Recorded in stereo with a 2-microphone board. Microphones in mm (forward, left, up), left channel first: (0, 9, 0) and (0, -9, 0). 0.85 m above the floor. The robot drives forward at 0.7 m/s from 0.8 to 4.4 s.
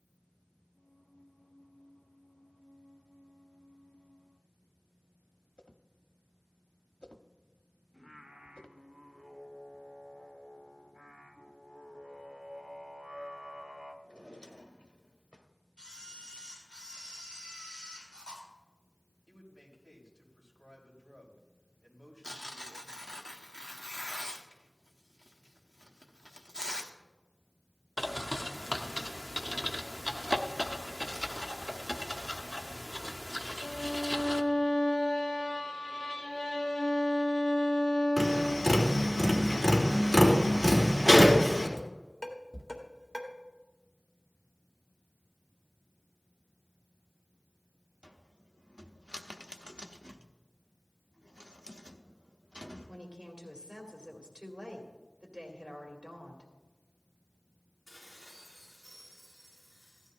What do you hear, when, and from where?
5.6 s a whoosh: 80° left, 1.0 m
7.9 s singing: 55° right (ahead or behind), 1.2 m
14.0 s a drawer: 80° left, 1.5 m
15.8 s a camera shutter: 60° left (ahead or behind), 5.5 m
19.3 s a man speaking: 15° right (ahead or behind), 4 m
22.2 s tearing paper: 40° left (ahead or behind), 1.5 m
28.0 s a bird: 30° left (ahead or behind), 0.8 m
33.6 s a violin: 35° left (ahead or behind), 0.5 m
38.2 s tapping: 10° left (ahead or behind), 3 m
41.8 s dishes clattering: 40° left (ahead or behind), 1.8 m
48.0 s a cupboard door: 55° right (ahead or behind), 0.9 m
52.9 s a woman speaking: 70° right (ahead or behind), 2.5 m
57.9 s dishes clattering: 5° left (ahead or behind), 6.5 m